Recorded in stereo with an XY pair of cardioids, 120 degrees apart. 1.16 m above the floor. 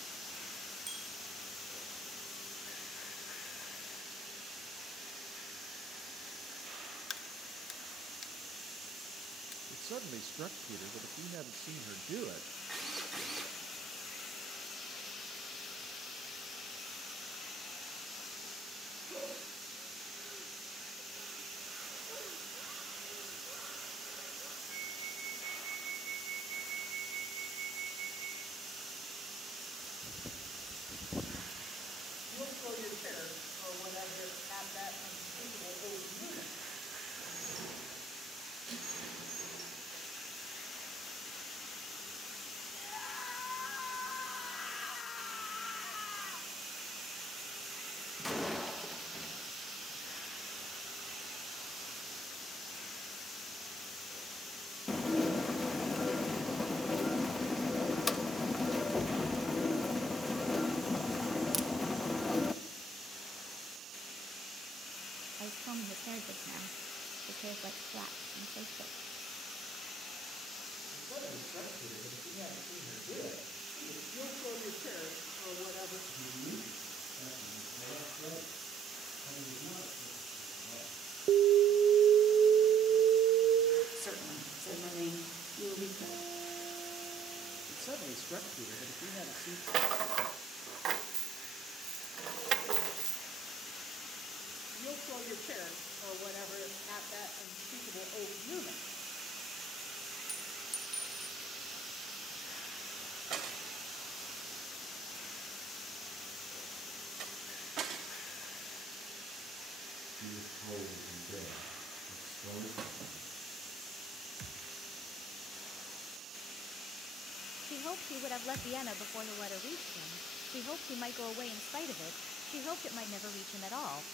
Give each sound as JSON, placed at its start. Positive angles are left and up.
{"t": 0.9, "sound": "a bicycle bell", "azimuth_deg": -20, "distance_m": 2.5}
{"t": 7.1, "sound": "a crack", "azimuth_deg": 40, "distance_m": 1.2}
{"t": 9.7, "sound": "a man speaking", "azimuth_deg": -65, "distance_m": 0.6}
{"t": 12.7, "sound": "a drill", "azimuth_deg": -15, "distance_m": 4.0}
{"t": 19.1, "sound": "breathing", "azimuth_deg": -10, "distance_m": 1.5}
{"t": 24.7, "sound": "a flute", "azimuth_deg": -45, "distance_m": 4.0}
{"t": 29.8, "sound": "breathing", "azimuth_deg": 15, "distance_m": 1.1}
{"t": 32.2, "sound": "a woman speaking", "azimuth_deg": 35, "distance_m": 6.0}
{"t": 37.2, "sound": "dishes clattering", "azimuth_deg": -45, "distance_m": 8.0}
{"t": 42.7, "sound": "a scream", "azimuth_deg": 25, "distance_m": 3.0}
{"t": 48.2, "sound": "a door slam", "azimuth_deg": 10, "distance_m": 0.9}
{"t": 54.9, "sound": "dishes clattering", "azimuth_deg": 20, "distance_m": 0.8}
{"t": 61.5, "sound": "a crack", "azimuth_deg": -15, "distance_m": 1.0}
{"t": 65.4, "sound": "a woman speaking", "azimuth_deg": -50, "distance_m": 0.9}
{"t": 70.9, "sound": "a man speaking", "azimuth_deg": 35, "distance_m": 6.5}
{"t": 74.0, "sound": "a woman speaking", "azimuth_deg": 30, "distance_m": 3.5}
{"t": 76.1, "sound": "a man speaking", "azimuth_deg": -10, "distance_m": 7.5}
{"t": 81.3, "sound": "an alarm", "azimuth_deg": -60, "distance_m": 0.8}
{"t": 84.0, "sound": "a woman speaking", "azimuth_deg": 5, "distance_m": 4.0}
{"t": 86.0, "sound": "a guitar", "azimuth_deg": -60, "distance_m": 7.5}
{"t": 87.7, "sound": "a man speaking", "azimuth_deg": 5, "distance_m": 1.9}
{"t": 89.7, "sound": "a rattle", "azimuth_deg": -50, "distance_m": 0.6}
{"t": 94.7, "sound": "a woman speaking", "azimuth_deg": 50, "distance_m": 2.0}
{"t": 100.3, "sound": "a clink", "azimuth_deg": -5, "distance_m": 1.9}
{"t": 103.3, "sound": "breaking glass", "azimuth_deg": -65, "distance_m": 2.0}
{"t": 107.8, "sound": "breaking glass", "azimuth_deg": -55, "distance_m": 1.3}
{"t": 110.2, "sound": "a man speaking", "azimuth_deg": -30, "distance_m": 7.5}
{"t": 112.8, "sound": "a squeak", "azimuth_deg": -40, "distance_m": 1.1}
{"t": 114.4, "sound": "a gunshot", "azimuth_deg": -50, "distance_m": 0.6}
{"t": 117.7, "sound": "a woman speaking", "azimuth_deg": 45, "distance_m": 0.6}